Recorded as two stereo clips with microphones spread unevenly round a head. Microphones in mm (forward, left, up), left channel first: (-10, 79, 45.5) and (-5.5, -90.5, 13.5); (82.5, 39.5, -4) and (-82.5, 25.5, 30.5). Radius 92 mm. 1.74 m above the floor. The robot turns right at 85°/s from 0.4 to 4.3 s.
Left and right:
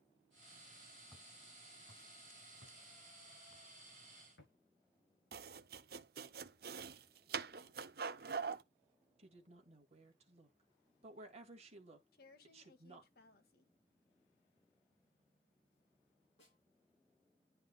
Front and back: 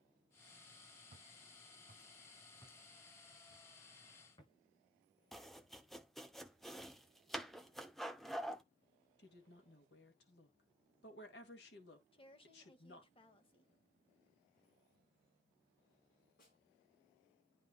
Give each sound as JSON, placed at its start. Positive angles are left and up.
{"t": 1.1, "sound": "footsteps", "azimuth_deg": 160, "distance_m": 5.0}
{"t": 5.3, "sound": "chopping", "azimuth_deg": -95, "distance_m": 0.5}
{"t": 9.2, "sound": "a woman speaking", "azimuth_deg": -30, "distance_m": 1.9}
{"t": 12.1, "sound": "a woman speaking", "azimuth_deg": 65, "distance_m": 1.8}
{"t": 16.4, "sound": "a snare drum", "azimuth_deg": 40, "distance_m": 7.5}